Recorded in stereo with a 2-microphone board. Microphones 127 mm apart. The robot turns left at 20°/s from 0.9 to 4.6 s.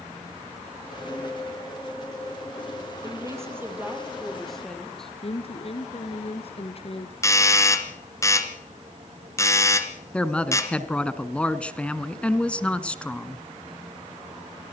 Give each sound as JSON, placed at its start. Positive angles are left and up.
{"t": 3.0, "sound": "a woman speaking", "azimuth_deg": -155, "distance_m": 5.0}
{"t": 5.2, "sound": "a woman speaking", "side_deg": 45, "distance_m": 1.8}
{"t": 7.2, "sound": "a doorbell", "side_deg": 20, "distance_m": 2.5}
{"t": 10.1, "sound": "a woman speaking", "side_deg": 10, "distance_m": 1.9}